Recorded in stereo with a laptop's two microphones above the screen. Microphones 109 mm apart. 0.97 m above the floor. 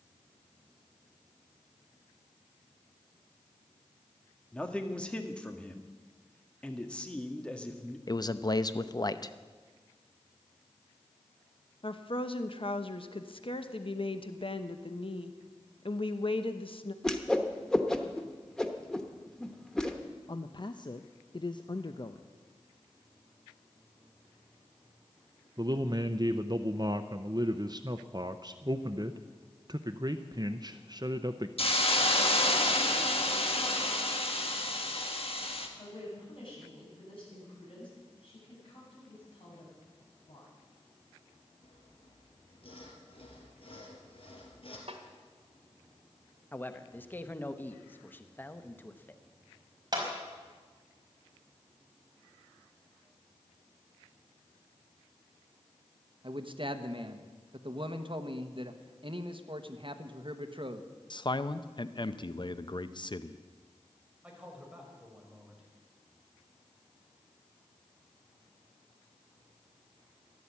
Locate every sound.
4.5 s a man speaking: 10° left (ahead or behind), 1.9 m
8.1 s a man speaking: 35° left (ahead or behind), 0.7 m
11.8 s a woman speaking: 55° left (ahead or behind), 0.9 m
17.0 s a whoosh: 5° left (ahead or behind), 0.9 m
20.3 s a man speaking: 40° left (ahead or behind), 0.6 m
25.6 s a man speaking: 40° right (ahead or behind), 0.6 m
31.6 s a hiss: 60° left (ahead or behind), 1.6 m
35.8 s a woman speaking: 50° left (ahead or behind), 7.5 m
41.6 s sawing: 55° left (ahead or behind), 3.5 m
44.9 s a snare drum: 60° right (ahead or behind), 1.6 m
46.5 s a man speaking: 20° left (ahead or behind), 0.8 m
49.9 s a clap: 40° right (ahead or behind), 4.5 m
56.2 s a man speaking: 50° right (ahead or behind), 1.2 m
61.1 s a man speaking: 45° left (ahead or behind), 0.5 m
64.2 s a man speaking: 10° right (ahead or behind), 5 m